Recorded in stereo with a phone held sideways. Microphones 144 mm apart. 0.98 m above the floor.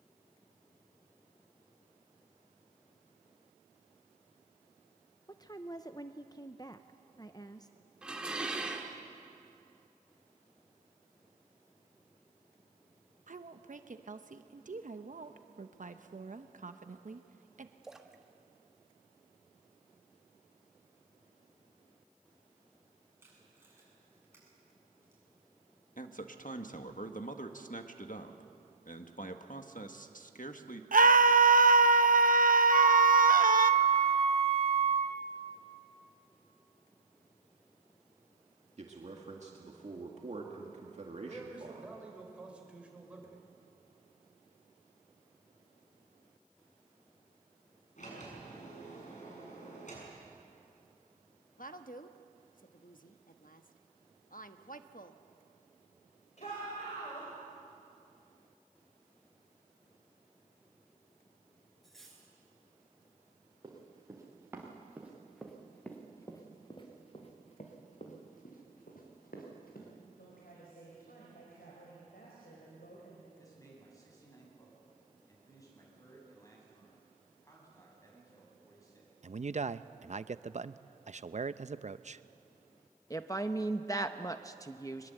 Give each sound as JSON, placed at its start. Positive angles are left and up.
{"t": 5.3, "sound": "a woman speaking", "side_deg": 25, "distance_m": 0.6}
{"t": 8.0, "sound": "dishes clattering", "side_deg": -5, "distance_m": 1.9}
{"t": 13.3, "sound": "a woman speaking", "side_deg": -60, "distance_m": 1.0}
{"t": 17.8, "sound": "a splash", "side_deg": -5, "distance_m": 1.4}
{"t": 23.2, "sound": "tape being pulled", "side_deg": -15, "distance_m": 7.5}
{"t": 26.0, "sound": "a man speaking", "side_deg": 60, "distance_m": 1.4}
{"t": 30.9, "sound": "a scream", "side_deg": -65, "distance_m": 0.8}
{"t": 32.7, "sound": "a flute", "side_deg": -35, "distance_m": 1.4}
{"t": 38.8, "sound": "a man speaking", "side_deg": -50, "distance_m": 2.0}
{"t": 41.3, "sound": "a man speaking", "side_deg": -5, "distance_m": 4.0}
{"t": 48.0, "sound": "a sliding door", "side_deg": 55, "distance_m": 7.0}
{"t": 51.6, "sound": "a woman speaking", "side_deg": 65, "distance_m": 1.1}
{"t": 56.4, "sound": "a shout", "side_deg": 50, "distance_m": 4.5}
{"t": 61.8, "sound": "cutlery clinking", "side_deg": 0, "distance_m": 9.5}
{"t": 63.6, "sound": "running footsteps", "side_deg": -25, "distance_m": 5.5}
{"t": 70.2, "sound": "a woman speaking", "side_deg": 85, "distance_m": 5.0}
{"t": 73.4, "sound": "a man speaking", "side_deg": 20, "distance_m": 7.5}
{"t": 79.2, "sound": "a man speaking", "side_deg": -50, "distance_m": 0.6}
{"t": 83.1, "sound": "a woman speaking", "side_deg": 20, "distance_m": 0.7}